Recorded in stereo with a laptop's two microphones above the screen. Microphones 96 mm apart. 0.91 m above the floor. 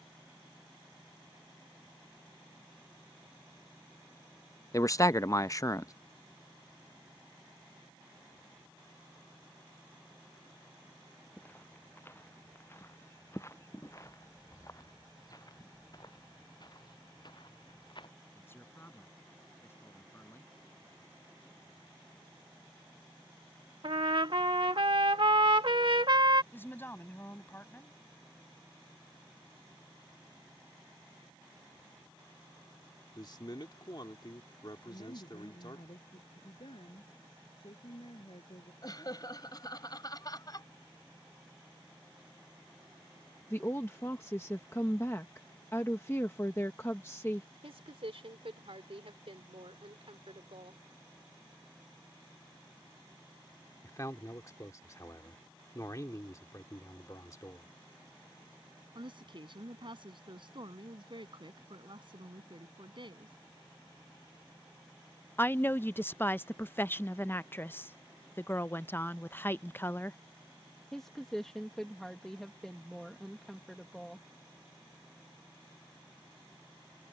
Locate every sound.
4.7 s a man speaking: 35° left (ahead or behind)
11.4 s footsteps: 20° left (ahead or behind); by 18.1 s 55° left (ahead or behind)
18.3 s a man speaking: 25° left (ahead or behind)
23.8 s a trumpet: 60° right (ahead or behind)
26.5 s a woman speaking: 20° left (ahead or behind)
33.1 s a man speaking: 50° left (ahead or behind)
34.8 s a woman speaking: 70° left (ahead or behind)
38.8 s laughter: 40° left (ahead or behind)
43.5 s a woman speaking: 25° left (ahead or behind)
47.6 s a woman speaking: 80° right
53.8 s a man speaking: 35° left (ahead or behind)
59.0 s a woman speaking: 55° right (ahead or behind)
65.4 s a woman speaking: 20° left (ahead or behind)
70.9 s a woman speaking: 5° left (ahead or behind)